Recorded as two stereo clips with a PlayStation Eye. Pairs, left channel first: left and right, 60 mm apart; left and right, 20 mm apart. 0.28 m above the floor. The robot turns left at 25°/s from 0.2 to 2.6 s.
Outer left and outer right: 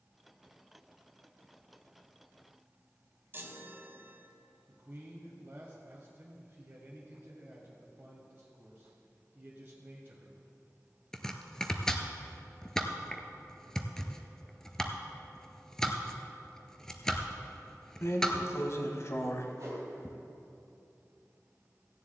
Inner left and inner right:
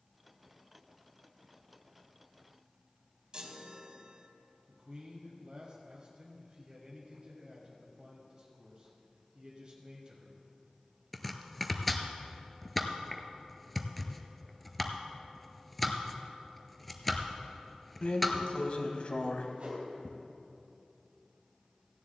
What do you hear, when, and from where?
3.3 s a chime: 40° right (ahead or behind), 1.0 m
4.7 s a man speaking: 35° right (ahead or behind), 1.8 m
11.1 s chopping: 10° left (ahead or behind), 0.8 m
18.0 s a drawer: 55° left (ahead or behind), 1.0 m
19.6 s a whoosh: 60° right (ahead or behind), 3.5 m